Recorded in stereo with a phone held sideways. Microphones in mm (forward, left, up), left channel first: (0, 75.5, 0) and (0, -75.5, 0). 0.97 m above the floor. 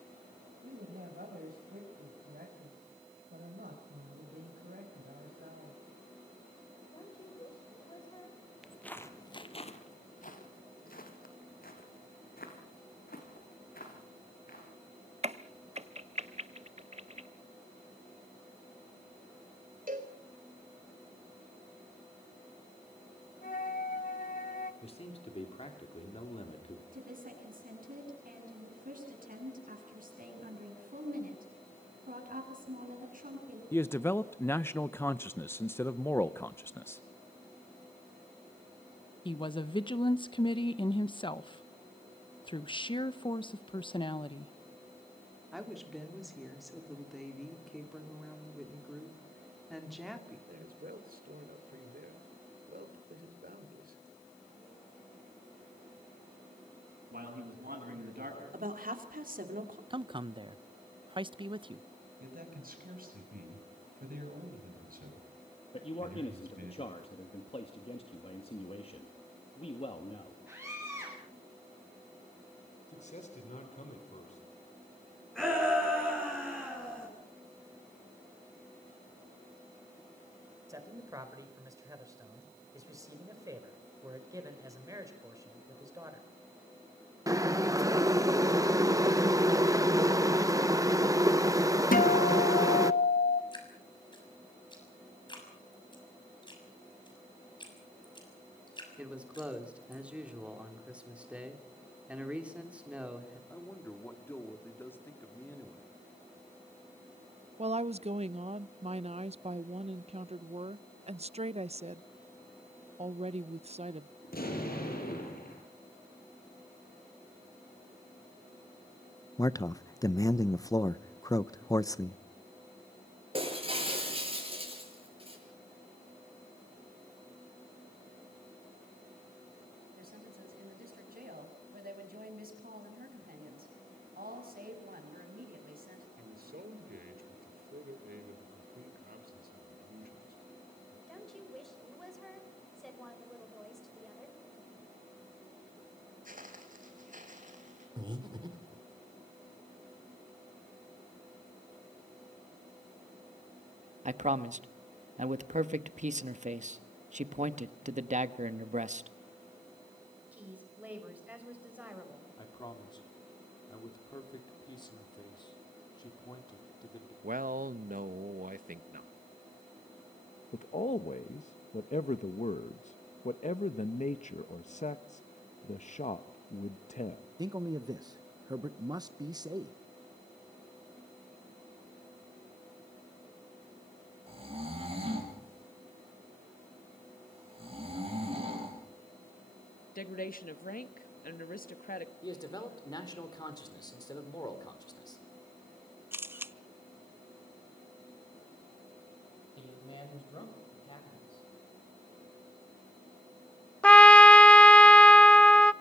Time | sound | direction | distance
0.6 | a man speaking | 85° right | 5 m
6.9 | a woman speaking | 30° left (ahead or behind) | 3.5 m
8.6 | footsteps | centre (ahead or behind) | 1.7 m
15.2 | a crack | 45° right (ahead or behind) | 1.1 m
19.9 | a cowbell | 65° right (ahead or behind) | 3 m
23.4 | a flute | 60° left (ahead or behind) | 1.5 m
24.8 | a man speaking | 40° left (ahead or behind) | 2.5 m
26.9 | a woman speaking | 65° right (ahead or behind) | 9 m
33.7 | a man speaking | 15° left (ahead or behind) | 0.6 m
39.2 | a woman speaking | 35° left (ahead or behind) | 0.9 m
45.5 | a woman speaking | centre (ahead or behind) | 3 m
50.5 | a man speaking | 75° right (ahead or behind) | 3 m
57.1 | a man speaking | 90° right | 8 m
58.5 | a woman speaking | 70° right (ahead or behind) | 3 m
59.9 | a man speaking | 35° right (ahead or behind) | 0.5 m
62.2 | a man speaking | 70° right (ahead or behind) | 5 m
65.7 | a man speaking | 40° left (ahead or behind) | 1.8 m
70.5 | a scream | 10° right (ahead or behind) | 8.5 m
72.9 | a man speaking | 50° left (ahead or behind) | 4 m
75.3 | a shout | 5° left (ahead or behind) | 10 m
80.7 | a man speaking | 20° right (ahead or behind) | 4.5 m
87.3 | boiling | 20° right (ahead or behind) | 0.8 m
91.9 | a guitar | 65° left (ahead or behind) | 1.4 m
93.5 | dripping | 30° left (ahead or behind) | 6.5 m
99.0 | a man speaking | 10° right (ahead or behind) | 3.5 m
103.5 | a man speaking | 15° left (ahead or behind) | 2.5 m
107.6 | a woman speaking | 45° right (ahead or behind) | 0.5 m
114.2 | an explosion | 80° left | 5.5 m
119.4 | a man speaking | 25° left (ahead or behind) | 0.6 m
123.3 | breaking glass | 40° right (ahead or behind) | 8 m
130.0 | a woman speaking | 80° right | 6 m
136.2 | a man speaking | 80° right | 3.5 m
141.1 | a woman speaking | centre (ahead or behind) | 5 m
146.2 | footsteps | 65° right (ahead or behind) | 3 m
148.0 | breathing | 30° right (ahead or behind) | 2.0 m
154.1 | a man speaking | 50° right (ahead or behind) | 1.1 m
160.3 | a woman speaking | 10° right (ahead or behind) | 5 m
162.4 | a man speaking | 30° left (ahead or behind) | 2.5 m
167.2 | a man speaking | 65° right (ahead or behind) | 0.8 m
170.5 | a man speaking | 50° left (ahead or behind) | 0.7 m
177.4 | a man speaking | 25° right (ahead or behind) | 0.6 m
184.3 | snoring | 40° right (ahead or behind) | 6.5 m
189.9 | a woman speaking | 70° left (ahead or behind) | 1.3 m
192.2 | a man speaking | 25° left (ahead or behind) | 4 m
196.1 | a camera shutter | 15° right (ahead or behind) | 0.6 m
199.6 | a man speaking | 35° left (ahead or behind) | 6 m
203.8 | a trumpet | 5° left (ahead or behind) | 0.6 m